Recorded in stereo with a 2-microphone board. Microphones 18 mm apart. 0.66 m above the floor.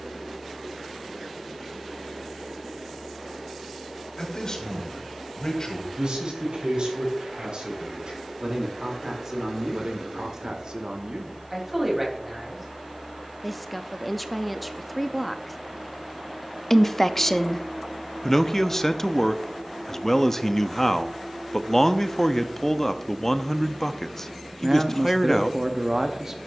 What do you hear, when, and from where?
4.2 s a man speaking: 40° left (ahead or behind), 4.5 m
6.0 s a man speaking: 65° right (ahead or behind), 6 m
8.4 s a man speaking: 35° right (ahead or behind), 2.5 m
9.7 s a man speaking: 60° right (ahead or behind), 2.0 m
11.5 s a man speaking: 15° right (ahead or behind), 3.5 m
13.4 s a woman speaking: 5° left (ahead or behind), 0.5 m
16.7 s a woman speaking: 15° left (ahead or behind), 0.6 m
18.2 s a man speaking: 20° left (ahead or behind), 0.6 m
24.6 s a man speaking: 30° right (ahead or behind), 0.8 m